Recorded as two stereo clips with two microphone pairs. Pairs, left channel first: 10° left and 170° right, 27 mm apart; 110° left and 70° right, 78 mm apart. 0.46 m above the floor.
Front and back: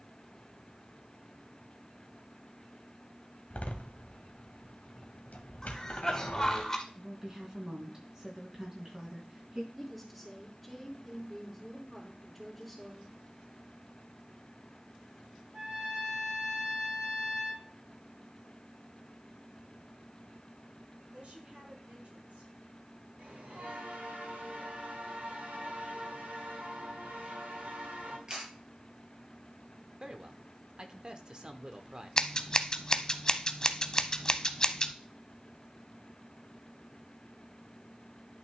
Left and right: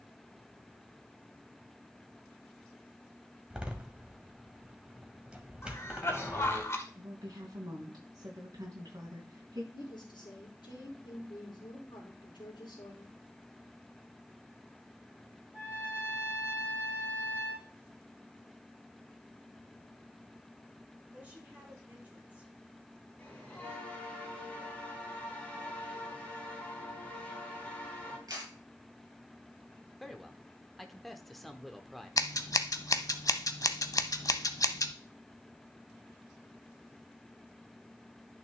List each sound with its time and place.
3.5 s a door slam: 5° left, 1.5 m
5.6 s a cough: 70° left, 2 m
7.0 s a woman speaking: 105° right, 4.5 m
9.7 s a woman speaking: 100° left, 3.5 m
15.5 s a trumpet: 135° right, 5 m
21.1 s a woman speaking: 140° right, 6 m
23.2 s a bell: 175° right, 4 m
28.3 s a camera shutter: 110° right, 5 m
30.0 s a man speaking: 160° right, 1.0 m
32.2 s scissors: 70° left, 0.7 m